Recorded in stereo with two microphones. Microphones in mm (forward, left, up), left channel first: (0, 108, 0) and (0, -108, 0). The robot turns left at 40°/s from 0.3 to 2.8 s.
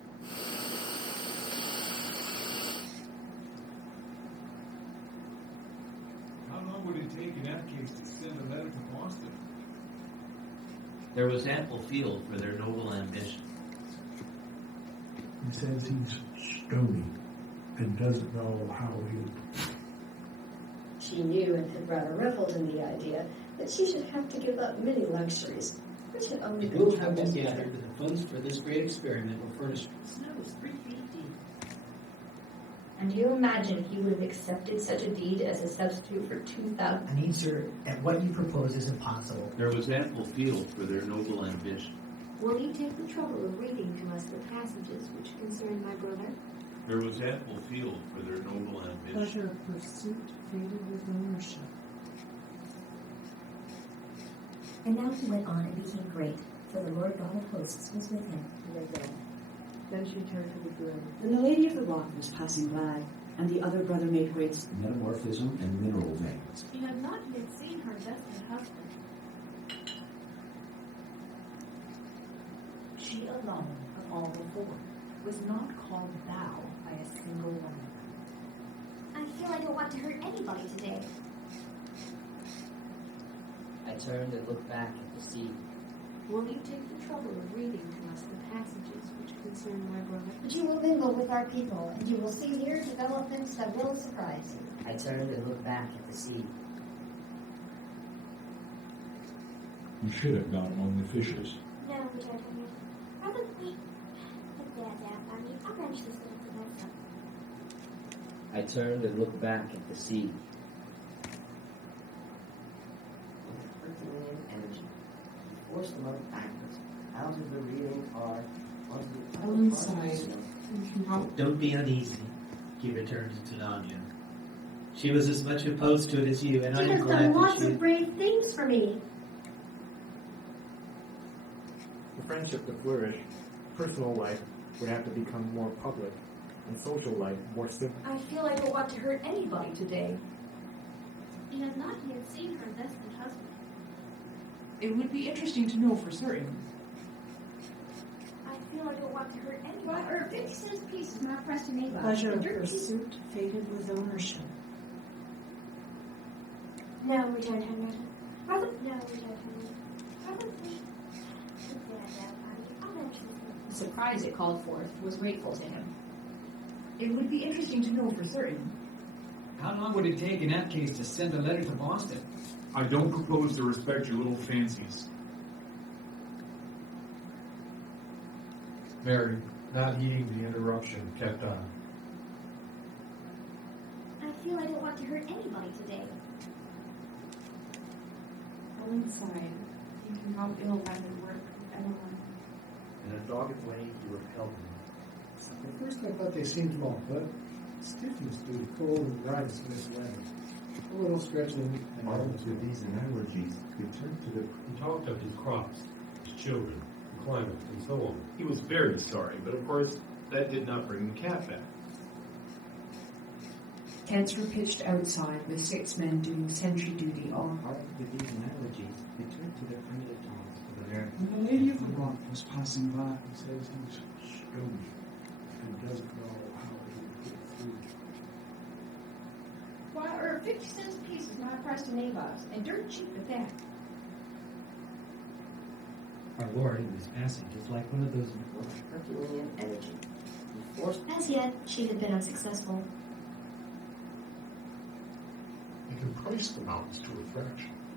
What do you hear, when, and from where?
6.5 s a man speaking: 30° left (ahead or behind), 1.4 m
11.2 s a man speaking: 20° left (ahead or behind), 1.6 m
15.4 s a man speaking: 15° right (ahead or behind), 1.2 m
19.5 s a whoosh: 50° right (ahead or behind), 1.1 m
21.0 s a woman speaking: 35° left (ahead or behind), 1.7 m
26.6 s a man speaking: 25° right (ahead or behind), 1.8 m
30.0 s a woman speaking: 35° left (ahead or behind), 1.9 m
33.0 s a woman speaking: 25° right (ahead or behind), 1.5 m
37.1 s a man speaking: 20° left (ahead or behind), 1.9 m
39.6 s a man speaking: 35° right (ahead or behind), 1.3 m
42.4 s a woman speaking: 35° right (ahead or behind), 1.6 m
46.9 s a man speaking: 15° left (ahead or behind), 1.6 m
49.0 s a woman speaking: 45° left (ahead or behind), 1.8 m
54.9 s a woman speaking: 10° left (ahead or behind), 1.5 m
58.6 s a woman speaking: 25° left (ahead or behind), 1.2 m
61.2 s a woman speaking: 30° right (ahead or behind), 1.4 m
64.7 s a man speaking: 20° left (ahead or behind), 2.5 m
66.7 s a woman speaking: 10° left (ahead or behind), 1.5 m
69.7 s a clink: 40° right (ahead or behind), 1.2 m
73.0 s a woman speaking: 20° right (ahead or behind), 1.8 m
79.1 s a woman speaking: centre (ahead or behind), 1.1 m
83.8 s a man speaking: 25° right (ahead or behind), 1.5 m
86.3 s a woman speaking: centre (ahead or behind), 1.1 m
90.4 s a woman speaking: 20° left (ahead or behind), 1.4 m
94.8 s a man speaking: 15° right (ahead or behind), 1.7 m
100.0 s a man speaking: 25° left (ahead or behind), 1.9 m
101.8 s a woman speaking: 25° right (ahead or behind), 1.2 m
108.5 s a man speaking: 35° right (ahead or behind), 1.5 m
113.4 s a man speaking: 20° right (ahead or behind), 1.2 m
119.4 s a woman speaking: 20° left (ahead or behind), 2 m
121.4 s a man speaking: 25° right (ahead or behind), 1.2 m
126.7 s a woman speaking: 5° left (ahead or behind), 1.8 m
132.2 s a man speaking: 10° left (ahead or behind), 1.0 m
138.0 s a woman speaking: 20° right (ahead or behind), 1.7 m
141.5 s a woman speaking: 25° right (ahead or behind), 2 m
144.8 s a woman speaking: centre (ahead or behind), 1.3 m
148.4 s a woman speaking: 10° left (ahead or behind), 1.2 m
149.8 s a woman speaking: 30° right (ahead or behind), 1.7 m
151.9 s a woman speaking: 30° left (ahead or behind), 2.0 m
157.0 s a woman speaking: 20° right (ahead or behind), 1.7 m
158.8 s a woman speaking: 25° left (ahead or behind), 1.9 m
163.7 s a woman speaking: 20° left (ahead or behind), 1.2 m
167.0 s a woman speaking: 20° left (ahead or behind), 1.4 m
169.6 s a man speaking: centre (ahead or behind), 1.7 m
172.7 s a man speaking: 15° right (ahead or behind), 1.5 m
179.0 s a man speaking: 20° left (ahead or behind), 2 m
184.2 s a woman speaking: 30° left (ahead or behind), 1.5 m
188.8 s a woman speaking: 10° left (ahead or behind), 1.7 m
193.0 s a man speaking: 10° left (ahead or behind), 1.5 m
195.6 s a man speaking: 35° right (ahead or behind), 1.9 m
202.1 s a man speaking: 15° right (ahead or behind), 1.1 m
204.7 s a man speaking: 25° right (ahead or behind), 1.8 m
208.4 s a man speaking: 5° left (ahead or behind), 1.3 m
214.1 s a woman speaking: 35° left (ahead or behind), 2 m
217.6 s a man speaking: 35° left (ahead or behind), 2 m
221.2 s a woman speaking: centre (ahead or behind), 1.9 m
223.2 s a man speaking: centre (ahead or behind), 1.1 m
229.9 s a woman speaking: 5° right (ahead or behind), 1.2 m
236.4 s a man speaking: 20° left (ahead or behind), 1.8 m
238.5 s a man speaking: centre (ahead or behind), 1.1 m
241.1 s a woman speaking: 30° right (ahead or behind), 1.4 m
245.9 s a man speaking: 35° left (ahead or behind), 1.4 m